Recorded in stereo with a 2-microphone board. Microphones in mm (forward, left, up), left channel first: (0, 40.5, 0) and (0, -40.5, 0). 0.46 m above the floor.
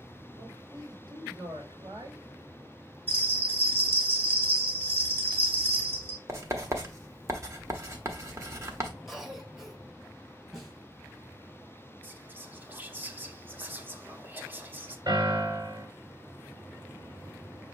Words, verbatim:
Completely dark, right?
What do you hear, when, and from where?
0.4 s a man speaking: 50° right (ahead or behind), 2.5 m; by 2.2 s 45° right (ahead or behind), 1.9 m
3.1 s a bell: 20° left (ahead or behind), 1.7 m
6.3 s writing: 40° right (ahead or behind), 1.1 m
9.1 s a cough: 5° right (ahead or behind), 2 m
10.5 s a snare drum: centre (ahead or behind), 3 m
12.0 s whispering: 25° right (ahead or behind), 0.8 m
15.1 s a piano: 65° right (ahead or behind), 1.9 m